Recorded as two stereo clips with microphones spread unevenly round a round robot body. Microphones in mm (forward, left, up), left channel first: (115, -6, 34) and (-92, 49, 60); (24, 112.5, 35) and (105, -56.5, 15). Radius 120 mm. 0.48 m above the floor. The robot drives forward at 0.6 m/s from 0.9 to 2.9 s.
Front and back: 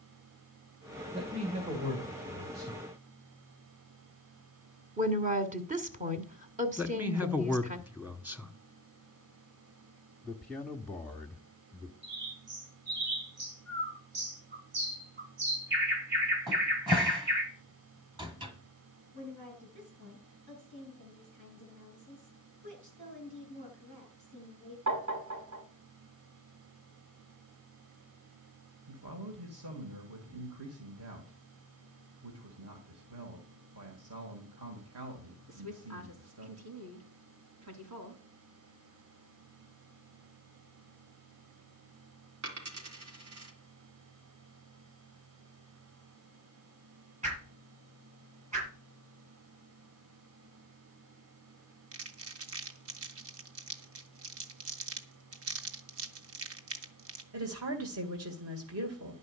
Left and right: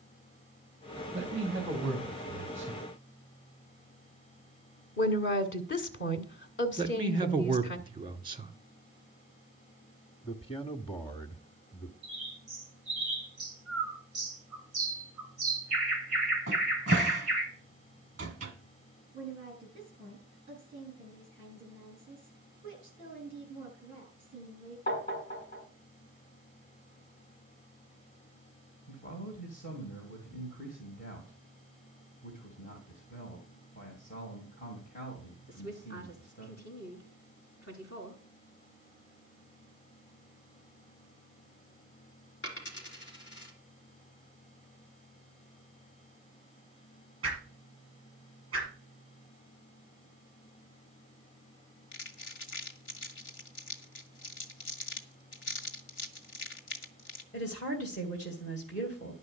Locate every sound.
1.1 s a man speaking: 130° right, 2 m; by 2.8 s 145° right, 3 m
5.0 s a woman speaking: 110° left, 1.8 m
6.8 s a man speaking: 110° right, 1.5 m
10.2 s a man speaking: 60° left, 1.2 m
12.0 s a bird: 150° right, 5 m
16.5 s a cupboard door: 125° right, 1.8 m
19.1 s a woman speaking: 135° right, 10 m
24.9 s tapping: straight behind, 4.5 m
28.9 s a man speaking: 175° left, 2.5 m
35.5 s a woman speaking: 170° left, 4 m
42.4 s a dropped coin: 160° left, 3.5 m
47.2 s a whoosh: 135° right, 6 m
51.9 s crumpling: 150° left, 1.7 m
57.3 s a woman speaking: 175° left, 2.5 m